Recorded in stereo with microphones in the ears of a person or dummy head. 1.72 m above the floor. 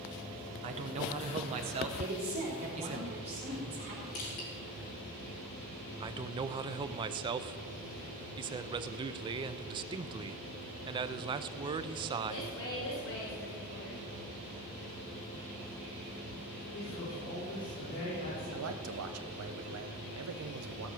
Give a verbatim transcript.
I don't know how to help myself. He said, I don't know how to help myself, he said resolutely and distinctly, and at his last word he sighed. This way, this way. I liked to watch him play with Leia. Everything was wonderful.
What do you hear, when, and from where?
0.6 s a man speaking: 40° right (ahead or behind), 1.0 m
2.0 s a woman speaking: 45° right (ahead or behind), 4 m
4.2 s crushing: 50° left (ahead or behind), 4 m
6.0 s a man speaking: 30° right (ahead or behind), 0.7 m
12.3 s a woman speaking: 75° left (ahead or behind), 6 m
16.7 s a man speaking: 55° left (ahead or behind), 5 m
18.5 s a man speaking: 90° right, 1.0 m